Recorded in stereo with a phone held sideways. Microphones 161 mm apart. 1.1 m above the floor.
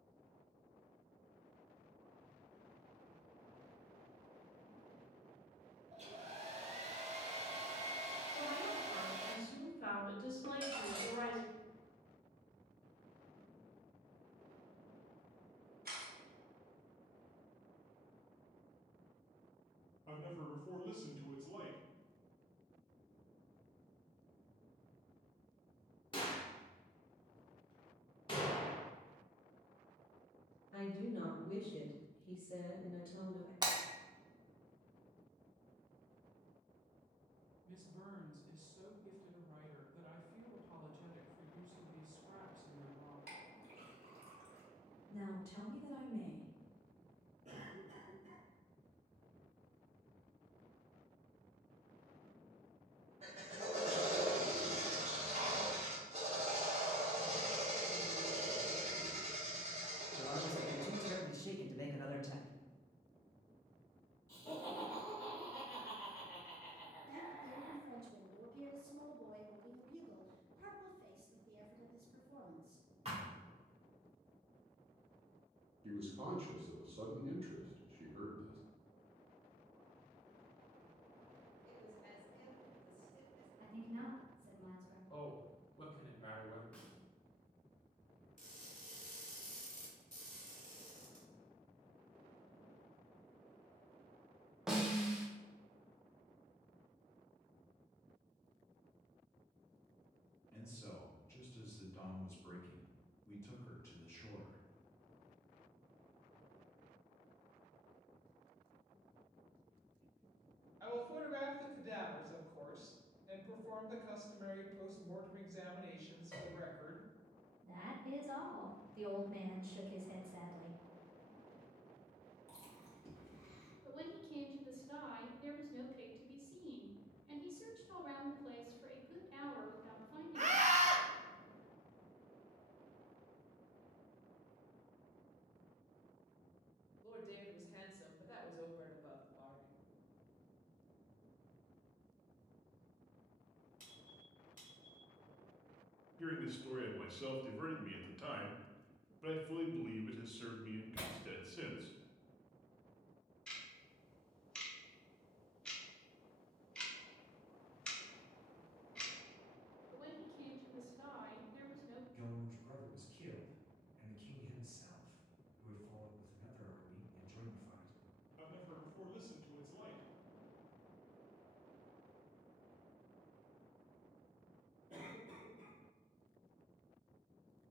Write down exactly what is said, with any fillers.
I soon found a display to Verizon. I've never before listened to its like. I do not wish it, he said in a tone of... Miss Burns is so gifted a writer that I feel apologetic for using these scraps in your blog. Now tell me that I may. Shaken to make another attempt. That very Frenchman will appear a small boy holding a bugle, purple-faced with the effort of his performance. He was conscious of a sudden interest as she heard this. It was as evident the stiffness. I think not, said Lansford. Oh, what can it matter whether? And so, just as the dawn was breaking, we took her to the shore. I will photograph the cadavers, of course, and perform the customary post-mortem examinations for the record. That is all. The old man shook his head sadly. But when he came to the sty, there was no pig to be seen, and he searched all round the place for a good hour without finding it. Lord David was handsome, but that was over and above the bargain. Hearing this story of myself diverted me at the time, but I fully believe it has served me in good stead since. But when he came to the sty, there was no... Gilmore's brother was killed, and the king himself, who had followed with another army and joined the fight. I've never before listened to its like.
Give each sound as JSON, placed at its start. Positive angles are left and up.
{"t": 5.9, "sound": "a hair dryer", "side_deg": -45, "distance_m": 0.5}
{"t": 8.3, "sound": "a woman speaking", "side_deg": 60, "distance_m": 1.1}
{"t": 10.4, "sound": "crumpling", "side_deg": -30, "distance_m": 0.6}
{"t": 15.8, "sound": "a camera shutter", "side_deg": -70, "distance_m": 1.2}
{"t": 20.1, "sound": "a man speaking", "side_deg": 30, "distance_m": 0.8}
{"t": 26.1, "sound": "a gunshot", "side_deg": 30, "distance_m": 0.9}
{"t": 30.7, "sound": "a woman speaking", "side_deg": 60, "distance_m": 1.0}
{"t": 33.6, "sound": "breaking glass", "side_deg": -25, "distance_m": 0.6}
{"t": 37.6, "sound": "a woman speaking", "side_deg": -50, "distance_m": 1.0}
{"t": 43.3, "sound": "a clink", "side_deg": -75, "distance_m": 1.6}
{"t": 45.1, "sound": "a woman speaking", "side_deg": 15, "distance_m": 1.7}
{"t": 47.5, "sound": "a cough", "side_deg": -45, "distance_m": 0.6}
{"t": 53.2, "sound": "a drill", "side_deg": -40, "distance_m": 0.9}
{"t": 60.2, "sound": "a man speaking", "side_deg": 20, "distance_m": 0.7}
{"t": 64.3, "sound": "laughter", "side_deg": 20, "distance_m": 1.6}
{"t": 67.1, "sound": "a woman speaking", "side_deg": -75, "distance_m": 1.3}
{"t": 73.0, "sound": "a thud", "side_deg": -40, "distance_m": 1.1}
{"t": 75.8, "sound": "a man speaking", "side_deg": -40, "distance_m": 0.7}
{"t": 81.7, "sound": "a woman speaking", "side_deg": 10, "distance_m": 1.7}
{"t": 83.6, "sound": "a woman speaking", "side_deg": -70, "distance_m": 1.0}
{"t": 85.1, "sound": "a man speaking", "side_deg": 30, "distance_m": 0.8}
{"t": 86.7, "sound": "a snare drum", "side_deg": 10, "distance_m": 0.6}
{"t": 88.4, "sound": "crushing", "side_deg": 45, "distance_m": 1.3}
{"t": 94.7, "sound": "a snare drum", "side_deg": -5, "distance_m": 0.7}
{"t": 100.5, "sound": "a man speaking", "side_deg": 15, "distance_m": 1.4}
{"t": 110.8, "sound": "a woman speaking", "side_deg": -20, "distance_m": 1.1}
{"t": 116.3, "sound": "a piano", "side_deg": 10, "distance_m": 1.6}
{"t": 117.6, "sound": "a woman speaking", "side_deg": -65, "distance_m": 1.0}
{"t": 122.5, "sound": "chewing", "side_deg": 15, "distance_m": 1.1}
{"t": 123.8, "sound": "a woman speaking", "side_deg": -35, "distance_m": 1.0}
{"t": 130.3, "sound": "a scream", "side_deg": -45, "distance_m": 0.6}
{"t": 137.0, "sound": "a woman speaking", "side_deg": 20, "distance_m": 0.7}
{"t": 143.8, "sound": "a squeak", "side_deg": -55, "distance_m": 1.1}
{"t": 146.2, "sound": "a man speaking", "side_deg": 0, "distance_m": 0.7}
{"t": 150.9, "sound": "tearing paper", "side_deg": 10, "distance_m": 1.6}
{"t": 153.5, "sound": "ticking", "side_deg": 5, "distance_m": 0.5}
{"t": 159.9, "sound": "a woman speaking", "side_deg": -20, "distance_m": 1.1}
{"t": 162.1, "sound": "a man speaking", "side_deg": -65, "distance_m": 1.5}
{"t": 168.4, "sound": "a man speaking", "side_deg": 60, "distance_m": 1.2}
{"t": 174.9, "sound": "a cough", "side_deg": -45, "distance_m": 1.1}